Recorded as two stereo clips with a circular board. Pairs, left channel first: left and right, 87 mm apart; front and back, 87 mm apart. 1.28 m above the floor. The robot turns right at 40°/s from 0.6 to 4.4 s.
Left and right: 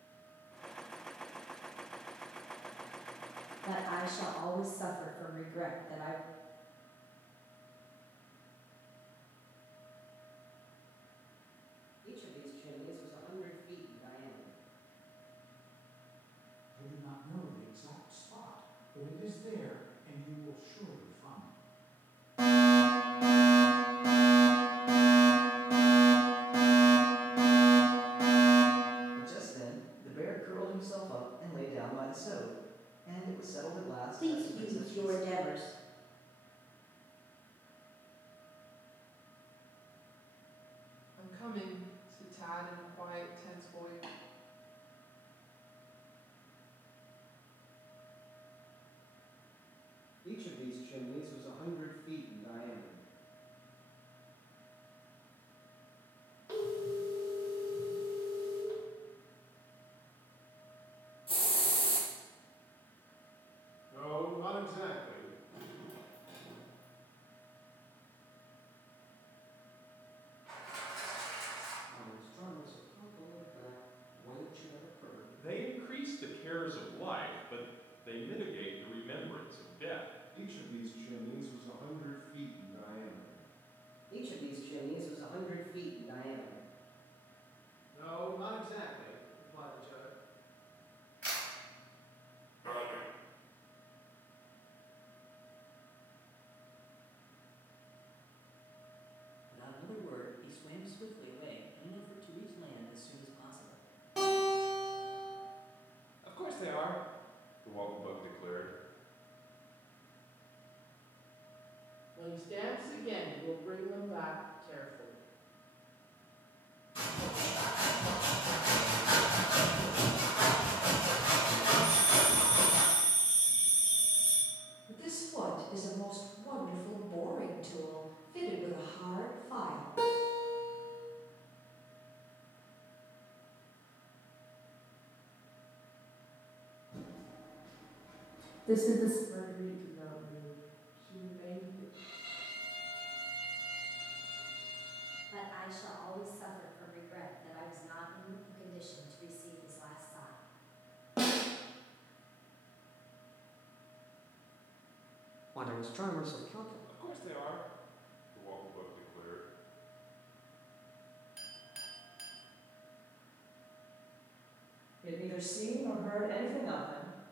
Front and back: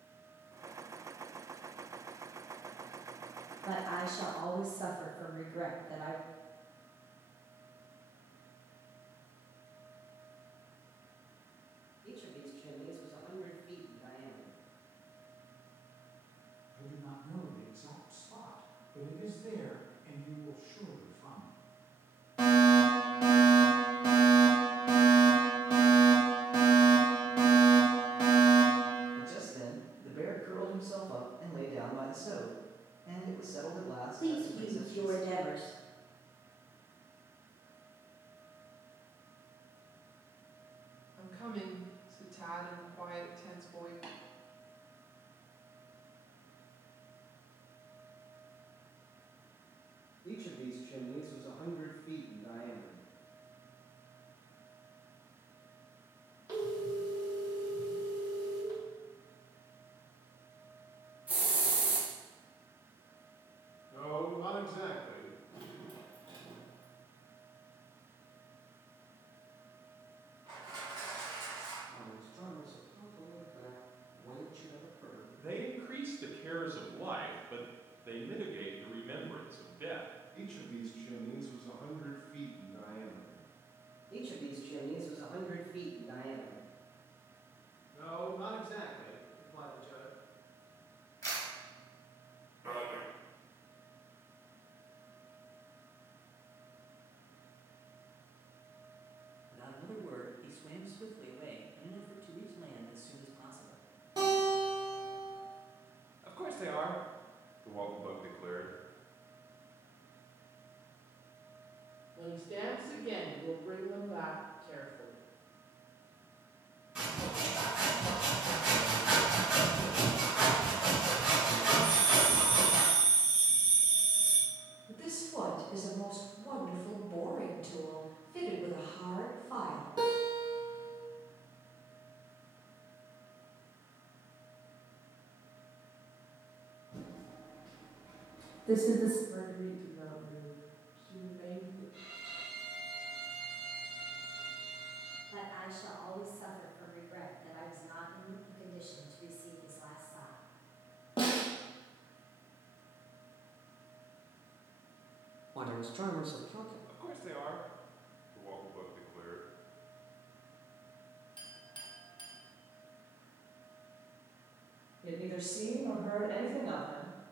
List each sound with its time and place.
3.6 s a woman speaking: 115° left, 1.5 m; by 6.2 s 145° left, 1.5 m
12.0 s a man speaking: 100° left, 1.8 m
16.7 s a woman speaking: 115° right, 1.3 m
22.4 s a fire alarm: 65° right, 1.2 m
29.2 s a man speaking: 140° left, 0.7 m
34.2 s a woman speaking: 15° left, 1.0 m
41.2 s a woman speaking: 95° left, 1.4 m
44.0 s tapping: 85° right, 1.2 m
50.2 s a man speaking: 50° left, 1.0 m
56.5 s a phone ringing: 145° right, 1.2 m
61.3 s a hiss: 105° left, 0.7 m
63.9 s a man speaking: 35° left, 1.0 m
65.5 s dripping: 150° right, 1.5 m
70.5 s crushing: straight behind, 1.5 m
71.9 s a man speaking: 130° right, 1.0 m
75.4 s a man speaking: 140° left, 0.6 m
80.3 s a man speaking: 85° right, 1.2 m
84.1 s a man speaking: 100° left, 0.9 m
87.9 s a man speaking: 70° left, 1.0 m
91.2 s a camera shutter: 30° left, 1.3 m
92.6 s a man speaking: 125° left, 1.4 m
99.5 s a man speaking: 115° left, 0.7 m
104.2 s a guitar: 175° right, 1.2 m
106.2 s a man speaking: 110° left, 0.7 m
112.2 s a woman speaking: 160° left, 1.9 m
117.0 s sawing: 105° left, 1.9 m
121.8 s a bell: 165° left, 1.9 m
124.9 s a woman speaking: 85° left, 1.3 m
130.0 s a guitar: 155° left, 0.8 m
136.9 s typing on a keyboard: 135° left, 1.1 m
139.3 s a woman speaking: 160° left, 1.7 m
141.9 s a violin: 100° right, 1.1 m
145.3 s a woman speaking: 175° right, 1.6 m
151.2 s a snare drum: 5° right, 0.7 m
155.6 s a man speaking: 170° left, 0.5 m
156.9 s a man speaking: 110° left, 0.6 m
161.4 s a clink: 5° right, 0.6 m
165.0 s a woman speaking: 175° right, 1.1 m